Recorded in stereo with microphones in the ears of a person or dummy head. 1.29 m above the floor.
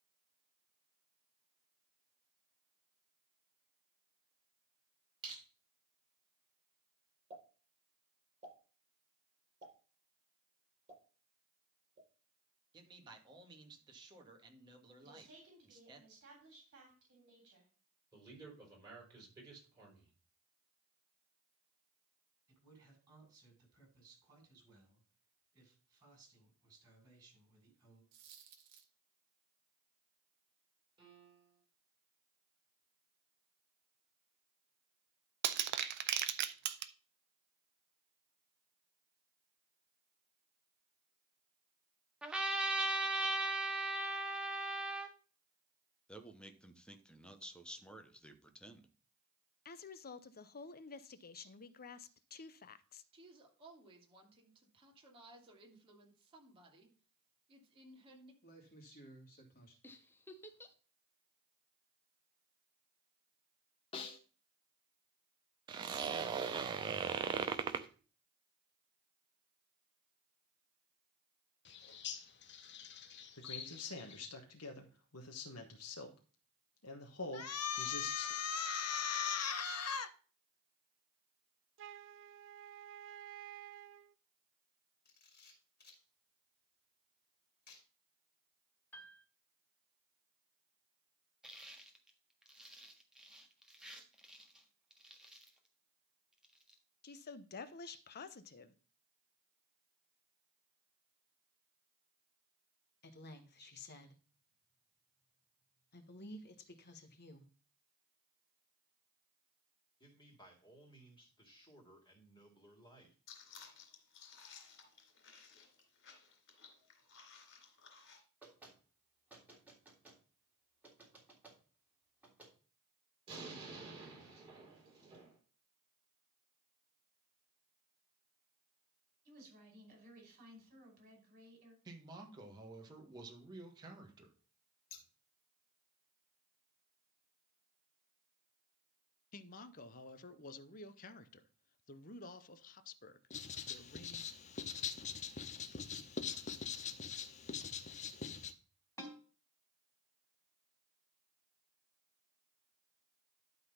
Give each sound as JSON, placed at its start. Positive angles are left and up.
{"t": 5.2, "sound": "crushing", "side_deg": -30, "distance_m": 5.5}
{"t": 7.3, "sound": "a pop", "side_deg": -40, "distance_m": 5.5}
{"t": 12.7, "sound": "a man speaking", "side_deg": -25, "distance_m": 2.0}
{"t": 15.0, "sound": "a woman speaking", "side_deg": -60, "distance_m": 3.0}
{"t": 18.1, "sound": "a man speaking", "side_deg": -20, "distance_m": 5.0}
{"t": 22.5, "sound": "a man speaking", "side_deg": -25, "distance_m": 8.5}
{"t": 28.1, "sound": "a dropped coin", "side_deg": -45, "distance_m": 0.9}
{"t": 31.0, "sound": "a piano", "side_deg": -25, "distance_m": 6.0}
{"t": 35.4, "sound": "crushing", "side_deg": -55, "distance_m": 0.6}
{"t": 42.2, "sound": "a trumpet", "side_deg": -5, "distance_m": 0.9}
{"t": 46.1, "sound": "a man speaking", "side_deg": 5, "distance_m": 1.1}
{"t": 49.6, "sound": "a woman speaking", "side_deg": 50, "distance_m": 0.6}
{"t": 53.1, "sound": "a woman speaking", "side_deg": -30, "distance_m": 2.5}
{"t": 58.4, "sound": "a man speaking", "side_deg": 50, "distance_m": 2.0}
{"t": 59.8, "sound": "a giggle", "side_deg": 10, "distance_m": 0.9}
{"t": 63.9, "sound": "a snare drum", "side_deg": 30, "distance_m": 1.4}
{"t": 65.7, "sound": "a zipper", "side_deg": -25, "distance_m": 0.7}
{"t": 71.7, "sound": "a bird", "side_deg": 55, "distance_m": 0.8}
{"t": 73.4, "sound": "a man speaking", "side_deg": 85, "distance_m": 1.2}
{"t": 77.3, "sound": "a shout", "side_deg": 80, "distance_m": 1.0}
{"t": 81.8, "sound": "a flute", "side_deg": -65, "distance_m": 0.5}
{"t": 85.0, "sound": "a camera shutter", "side_deg": 55, "distance_m": 2.5}
{"t": 88.9, "sound": "a piano", "side_deg": 10, "distance_m": 1.3}
{"t": 91.4, "sound": "crushing", "side_deg": -5, "distance_m": 1.4}
{"t": 97.0, "sound": "a woman speaking", "side_deg": 55, "distance_m": 0.7}
{"t": 103.0, "sound": "a woman speaking", "side_deg": 55, "distance_m": 1.3}
{"t": 110.0, "sound": "a man speaking", "side_deg": 25, "distance_m": 2.5}
{"t": 113.3, "sound": "chewing", "side_deg": 65, "distance_m": 3.0}
{"t": 118.4, "sound": "knocking", "side_deg": -10, "distance_m": 3.0}
{"t": 123.3, "sound": "an explosion", "side_deg": -30, "distance_m": 4.0}
{"t": 129.2, "sound": "a woman speaking", "side_deg": -45, "distance_m": 5.5}
{"t": 131.8, "sound": "a man speaking", "side_deg": -20, "distance_m": 1.7}
{"t": 134.9, "sound": "scissors", "side_deg": 50, "distance_m": 1.9}
{"t": 139.3, "sound": "a man speaking", "side_deg": 45, "distance_m": 0.8}
{"t": 143.3, "sound": "writing", "side_deg": 40, "distance_m": 0.6}
{"t": 149.0, "sound": "a snare drum", "side_deg": 20, "distance_m": 2.5}